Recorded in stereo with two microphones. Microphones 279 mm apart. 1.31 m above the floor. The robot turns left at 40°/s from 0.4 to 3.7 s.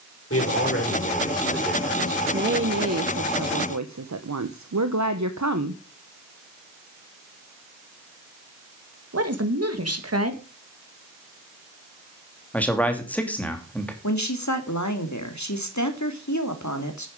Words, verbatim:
We've already noticed the difference. Nay, nay, said several voices at once. We're glad you're come. What is the matter? She cried. I shall rise at six now. And... When she sat lying there, she stamped her heel upon it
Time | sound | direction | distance
0.3 | a man speaking | 55° left | 6 m
2.3 | a woman speaking | 35° right | 0.9 m
9.1 | a woman speaking | 60° right (ahead or behind) | 1.9 m
12.5 | a man speaking | 5° left (ahead or behind) | 2.5 m
14.0 | a woman speaking | 85° left | 2.5 m